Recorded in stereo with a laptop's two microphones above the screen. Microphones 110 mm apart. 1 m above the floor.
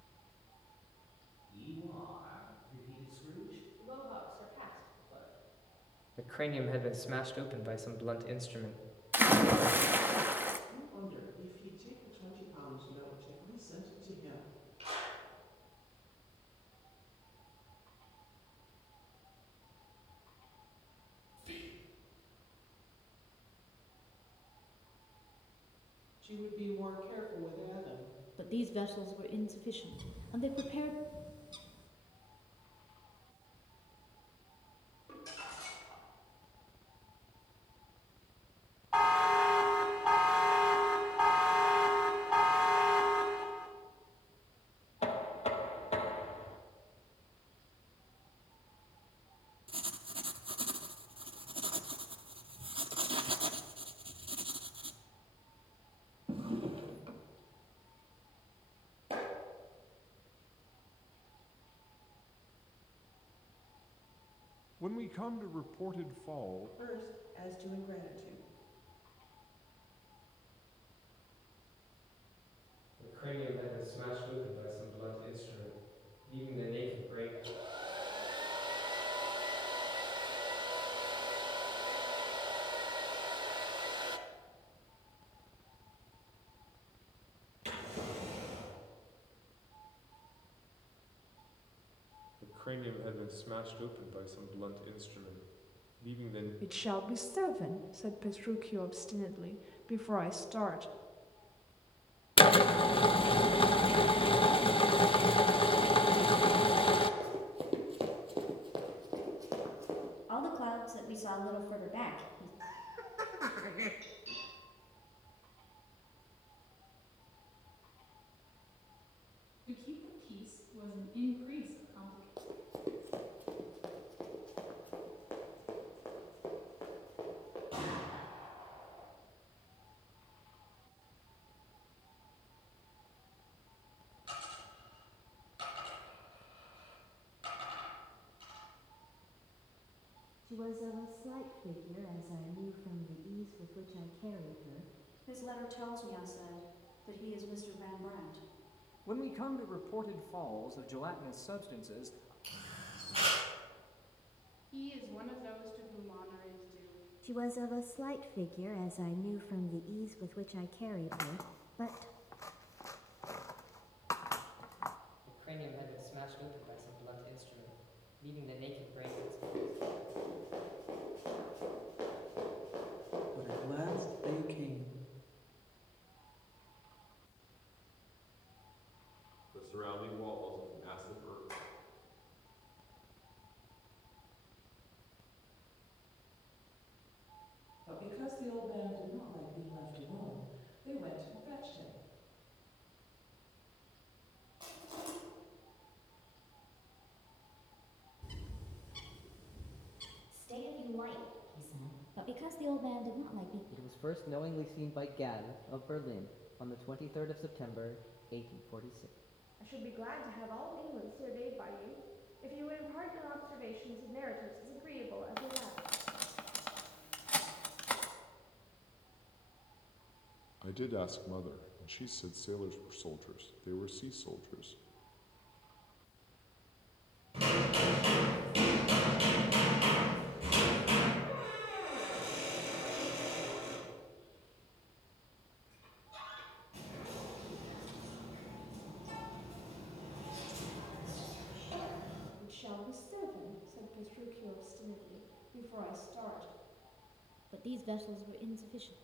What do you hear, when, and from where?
1.5 s a man speaking: 30° left (ahead or behind), 5.5 m; by 3.7 s 5° right (ahead or behind), 5 m
3.8 s a woman speaking: 65° right (ahead or behind), 4 m
6.2 s a man speaking: centre (ahead or behind), 1.8 m
9.1 s a splash: 20° right (ahead or behind), 0.6 m
10.7 s a woman speaking: 30° right (ahead or behind), 7.5 m
14.8 s a clap: 65° right (ahead or behind), 3.5 m
21.4 s whispering: 70° right (ahead or behind), 3 m
26.2 s a woman speaking: 65° right (ahead or behind), 3.5 m
28.4 s a woman speaking: 65° left (ahead or behind), 1.4 m
29.9 s a bird: 45° right (ahead or behind), 1.0 m
35.1 s crumpling: 35° left (ahead or behind), 4 m
38.9 s a buzzer: 5° right (ahead or behind), 3 m
45.0 s knocking: 70° left (ahead or behind), 1.0 m
49.7 s writing: 50° right (ahead or behind), 0.6 m
56.3 s a drawer: 50° right (ahead or behind), 0.8 m
59.1 s chopping: 55° right (ahead or behind), 5 m
64.8 s a man speaking: 5° left (ahead or behind), 0.6 m
66.8 s a woman speaking: 75° left (ahead or behind), 2.5 m
73.0 s a man speaking: 50° right (ahead or behind), 6 m
77.3 s a hair dryer: 40° right (ahead or behind), 0.8 m
87.7 s a drawer: 85° right, 5 m
92.4 s a man speaking: 50° right (ahead or behind), 1.3 m
96.6 s a woman speaking: 5° right (ahead or behind), 0.8 m
102.4 s a drill: 50° left (ahead or behind), 0.7 m
107.2 s running footsteps: 55° right (ahead or behind), 1.9 m; by 110.1 s 20° right (ahead or behind), 2.5 m
110.3 s a woman speaking: 65° left (ahead or behind), 2 m
112.6 s laughter: 30° right (ahead or behind), 0.9 m
114.0 s cutlery clinking: 70° right (ahead or behind), 7.5 m
119.7 s a woman speaking: 45° right (ahead or behind), 6.5 m
122.4 s running footsteps: 40° right (ahead or behind), 1.3 m; by 127.6 s 30° left (ahead or behind), 3.5 m
127.7 s a gunshot: 50° right (ahead or behind), 5.5 m
134.3 s a dropped coin: 45° right (ahead or behind), 6.5 m
140.4 s a woman speaking: 30° right (ahead or behind), 1.0 m
145.3 s a woman speaking: 30° left (ahead or behind), 2.5 m
149.1 s a man speaking: 30° left (ahead or behind), 0.8 m
152.4 s a camera shutter: 55° right (ahead or behind), 6.5 m
154.7 s a woman speaking: 10° left (ahead or behind), 2.5 m
157.2 s a woman speaking: 20° left (ahead or behind), 0.6 m
161.1 s scissors: 25° left (ahead or behind), 0.6 m
165.3 s a man speaking: 60° right (ahead or behind), 2.5 m
169.0 s running footsteps: 25° right (ahead or behind), 3.5 m; by 174.3 s 20° right (ahead or behind), 7 m
173.3 s a woman speaking: 15° right (ahead or behind), 2 m
179.5 s a man speaking: 40° left (ahead or behind), 3 m
181.5 s tapping: 30° left (ahead or behind), 5.5 m
187.9 s a woman speaking: 30° right (ahead or behind), 7.5 m
194.6 s crushing: 45° right (ahead or behind), 5.5 m
198.2 s a bird: 15° left (ahead or behind), 3 m
200.3 s a woman speaking: 80° right, 5.5 m
202.2 s a woman speaking: 70° right (ahead or behind), 1.5 m
203.7 s a man speaking: 35° left (ahead or behind), 0.7 m
209.6 s a woman speaking: 20° right (ahead or behind), 1.2 m
215.4 s cutlery clinking: 10° left (ahead or behind), 0.8 m
220.6 s a man speaking: 55° left (ahead or behind), 0.7 m
227.3 s hammering: 60° right (ahead or behind), 4.5 m
231.2 s a squeak: 25° left (ahead or behind), 7 m
236.7 s whispering: 75° right (ahead or behind), 6 m
242.4 s a woman speaking: 75° right (ahead or behind), 2.5 m
247.5 s a woman speaking: 65° right (ahead or behind), 1.1 m